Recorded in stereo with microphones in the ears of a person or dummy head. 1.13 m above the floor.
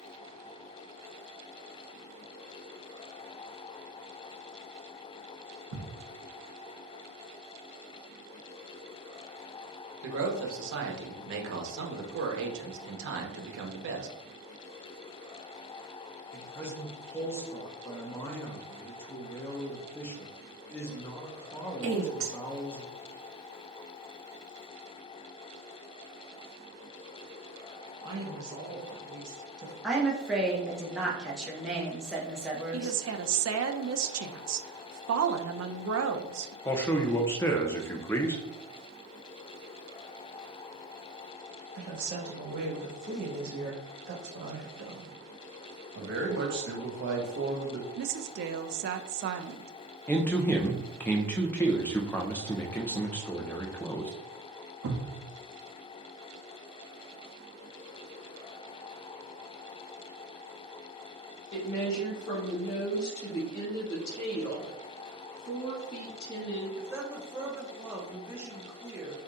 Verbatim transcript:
The growth of society may cause some of the poorer agents in time to become the best. The present forethought by a minor to a railroad official is not a problem with the bowels. I am resolved, at least. I am afraid I did not catch your name, said Miss Edwards. He has had a sad mischance, fallen among roads. I'll show you upstairs, if you please. I have sent him away with a flea in his ear. That's what I have done. A very much simplified form of it. Missus Dale sat silent. Into him came two tailors who promised to make him some extraordinary clothes. It measured from the nose to the end of the tail, four feet ten inches. Is that the furthest one, the vision clear?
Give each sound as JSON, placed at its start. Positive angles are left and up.
{"t": 5.7, "sound": "ticking", "side_deg": -45, "distance_m": 0.7}
{"t": 10.0, "sound": "a man speaking", "side_deg": -70, "distance_m": 1.1}
{"t": 16.3, "sound": "a man speaking", "side_deg": 15, "distance_m": 1.0}
{"t": 21.8, "sound": "a woman speaking", "side_deg": -60, "distance_m": 1.0}
{"t": 28.0, "sound": "a woman speaking", "side_deg": -20, "distance_m": 1.2}
{"t": 29.8, "sound": "a woman speaking", "side_deg": 0, "distance_m": 1.0}
{"t": 32.7, "sound": "a woman speaking", "side_deg": -70, "distance_m": 0.7}
{"t": 36.6, "sound": "a man speaking", "side_deg": 10, "distance_m": 0.5}
{"t": 41.8, "sound": "a woman speaking", "side_deg": -45, "distance_m": 1.3}
{"t": 46.0, "sound": "a man speaking", "side_deg": -60, "distance_m": 1.3}
{"t": 48.0, "sound": "a woman speaking", "side_deg": -55, "distance_m": 0.5}
{"t": 50.1, "sound": "a man speaking", "side_deg": 10, "distance_m": 0.6}
{"t": 54.8, "sound": "a thud", "side_deg": -60, "distance_m": 0.8}
{"t": 61.5, "sound": "a woman speaking", "side_deg": 25, "distance_m": 1.3}
{"t": 66.8, "sound": "a woman speaking", "side_deg": -10, "distance_m": 1.2}